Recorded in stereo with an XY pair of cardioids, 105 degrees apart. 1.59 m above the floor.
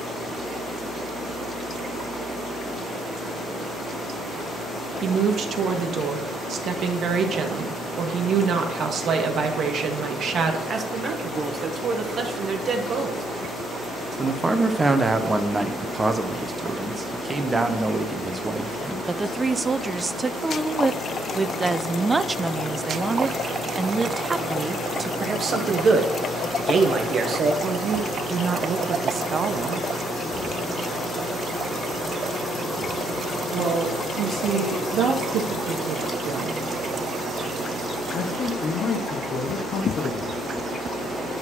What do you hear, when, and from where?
5.0 s a woman speaking: 60° right, 1.5 m
10.7 s a man speaking: 45° right, 1.5 m
14.2 s a man speaking: 20° right, 1.2 m
19.1 s a woman speaking: 25° right, 0.6 m
25.2 s a man speaking: 45° right, 1.3 m
27.6 s a woman speaking: 45° right, 0.6 m
33.5 s a woman speaking: 70° right, 1.4 m
38.1 s a man speaking: 50° left, 1.0 m